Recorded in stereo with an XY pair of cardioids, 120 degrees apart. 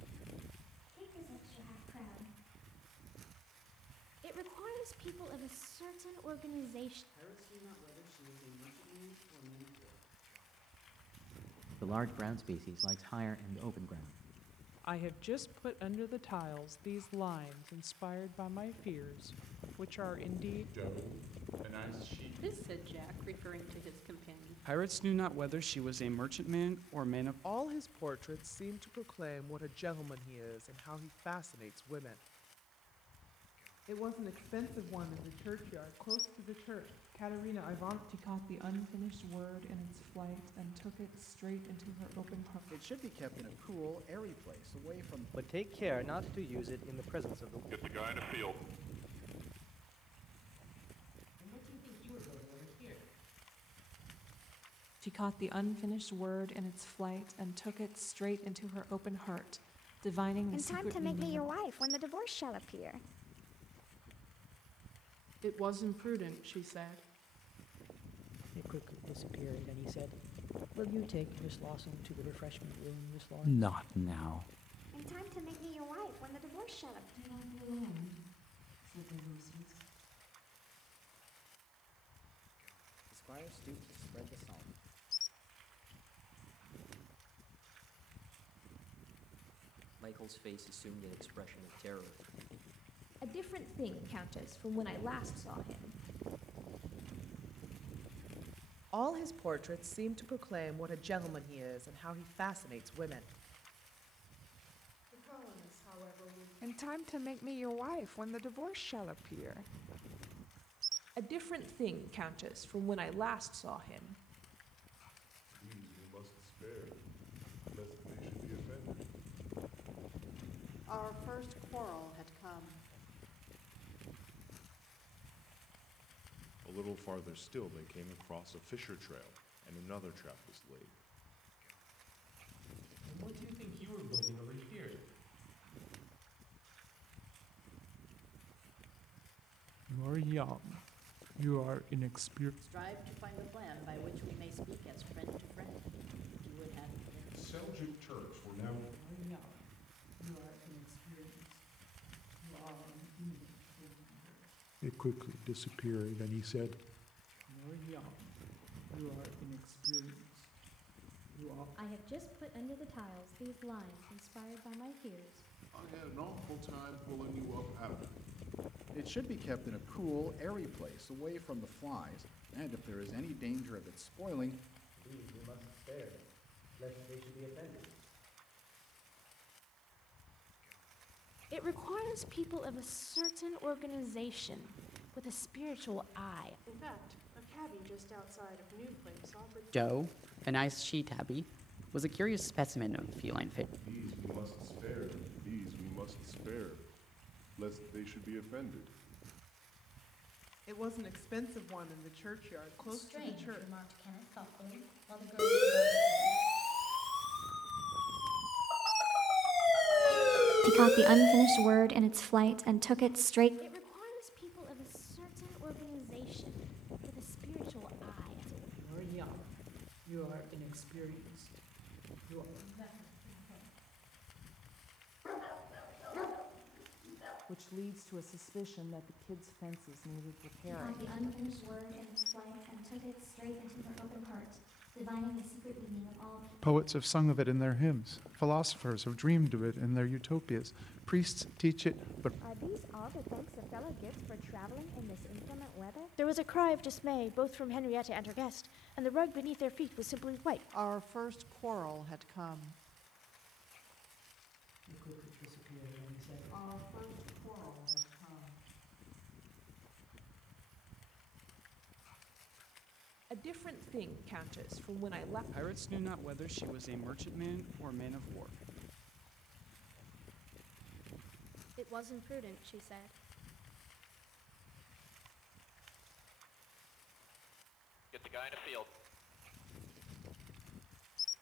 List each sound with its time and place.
0.9 s a woman speaking: 15° left, 8.5 m
4.2 s a woman speaking: 50° right, 1.5 m
7.1 s a man speaking: 25° left, 4.5 m
11.8 s a man speaking: 25° right, 0.9 m
14.8 s a woman speaking: 65° left, 0.8 m
20.7 s a man speaking: 65° right, 5.5 m
22.4 s a woman speaking: 55° right, 2 m
24.6 s a man speaking: 50° right, 0.7 m
27.4 s a woman speaking: 20° left, 0.5 m
33.9 s a woman speaking: 70° left, 1.6 m
38.1 s a woman speaking: 55° right, 2.0 m
42.7 s a man speaking: 30° right, 1.5 m
45.4 s a man speaking: straight ahead, 1.0 m
47.7 s a man speaking: 35° right, 2.5 m
51.4 s a man speaking: 30° left, 7 m
55.0 s a woman speaking: 10° left, 1.6 m
60.5 s a woman speaking: 40° left, 0.6 m
65.4 s a woman speaking: 60° right, 1.6 m
68.5 s a man speaking: 65° left, 1.1 m
73.4 s a man speaking: 30° left, 0.5 m
74.9 s a woman speaking: 5° right, 4 m
77.1 s a woman speaking: 50° left, 9 m
83.1 s a man speaking: straight ahead, 2 m
90.0 s a man speaking: 55° right, 1.7 m
93.2 s a woman speaking: 30° left, 1.6 m
98.9 s a woman speaking: 35° right, 1.3 m
105.1 s a woman speaking: 10° left, 5.5 m
106.6 s a woman speaking: 10° left, 0.6 m
111.2 s a woman speaking: 50° right, 1.7 m
115.5 s a man speaking: 20° left, 6 m
120.9 s a woman speaking: 45° left, 3 m
126.7 s a man speaking: 30° left, 1.7 m
133.1 s a man speaking: 15° right, 8 m
139.9 s a woman speaking: 60° right, 0.6 m
142.6 s a man speaking: 60° right, 3.5 m
147.3 s a man speaking: 70° left, 7 m
148.9 s a woman speaking: 5° left, 9 m
154.8 s a man speaking: 30° left, 1.1 m
157.5 s a woman speaking: 50° right, 2.5 m
161.8 s a woman speaking: straight ahead, 2.5 m
165.7 s a man speaking: 65° right, 3.5 m
168.9 s a man speaking: 15° left, 1.7 m
175.0 s a man speaking: 10° left, 5 m
181.5 s a woman speaking: 20° left, 1.2 m
186.7 s a woman speaking: 10° right, 4 m
189.7 s a man speaking: 5° left, 0.8 m
193.8 s a man speaking: 50° right, 9.5 m
195.3 s a man speaking: 35° right, 3 m
200.7 s a woman speaking: 20° left, 3 m
202.8 s a woman speaking: 30° left, 6.5 m
205.4 s a siren: 25° left, 9.5 m
210.6 s a woman speaking: 55° right, 1.4 m
213.6 s a woman speaking: 20° left, 2.5 m
218.8 s a woman speaking: 65° right, 5 m
222.5 s a woman speaking: 40° left, 7 m
225.2 s a dog barking: 35° left, 4 m
227.5 s a woman speaking: 25° left, 1.1 m
230.7 s a woman speaking: straight ahead, 9.5 m
236.6 s a man speaking: 10° left, 0.6 m
242.4 s a woman speaking: 45° left, 1.0 m
246.2 s a woman speaking: 70° left, 0.6 m
250.7 s a woman speaking: 40° right, 0.9 m
254.9 s a man speaking: 25° left, 8.5 m
256.5 s a woman speaking: 65° left, 9.5 m
263.3 s a woman speaking: 45° right, 1.5 m
265.5 s a man speaking: 65° right, 0.7 m
271.8 s a woman speaking: 55° right, 1.0 m
278.1 s a man speaking: 60° left, 1.7 m